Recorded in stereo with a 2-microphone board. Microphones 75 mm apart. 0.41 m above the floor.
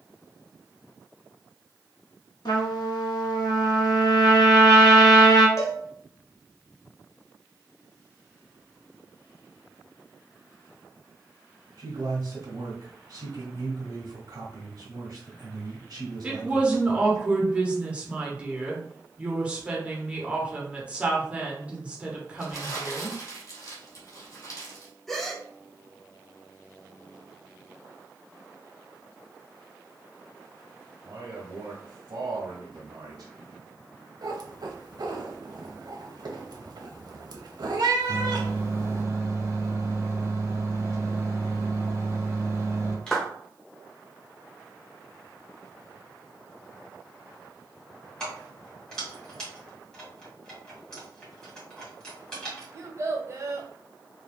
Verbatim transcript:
She glanced at the work, seeking eagerly for copies, worse than any she was. It was an awkward business, my dear. You're spending the autumn at Southend instead of coming here. I have worked far into the night.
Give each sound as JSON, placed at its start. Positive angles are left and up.
{"t": 2.5, "sound": "a trumpet", "side_deg": 75, "distance_m": 1.1}
{"t": 5.6, "sound": "a cowbell", "side_deg": 40, "distance_m": 1.1}
{"t": 11.8, "sound": "a man speaking", "side_deg": -50, "distance_m": 1.4}
{"t": 16.2, "sound": "a woman speaking", "side_deg": -15, "distance_m": 1.1}
{"t": 22.4, "sound": "crumpling", "side_deg": 45, "distance_m": 2.0}
{"t": 25.1, "sound": "a gasp", "side_deg": 5, "distance_m": 0.8}
{"t": 31.1, "sound": "a man speaking", "side_deg": -55, "distance_m": 1.3}
{"t": 34.2, "sound": "a cat meowing", "side_deg": -65, "distance_m": 0.8}
{"t": 38.1, "sound": "a microwave", "side_deg": -40, "distance_m": 1.7}
{"t": 43.1, "sound": "a clap", "side_deg": 10, "distance_m": 1.0}
{"t": 48.2, "sound": "keys jangling", "side_deg": 10, "distance_m": 2.0}
{"t": 52.7, "sound": "a child speaking", "side_deg": -40, "distance_m": 0.9}